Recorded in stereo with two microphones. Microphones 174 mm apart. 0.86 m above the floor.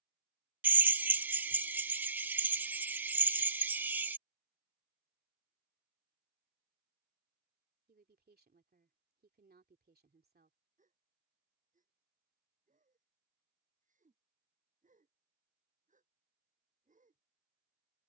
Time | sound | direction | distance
0.6 | a drill | 10° right (ahead or behind) | ?
7.9 | a woman speaking | 65° right (ahead or behind) | ?
10.8 | a gasp | 45° right (ahead or behind) | ?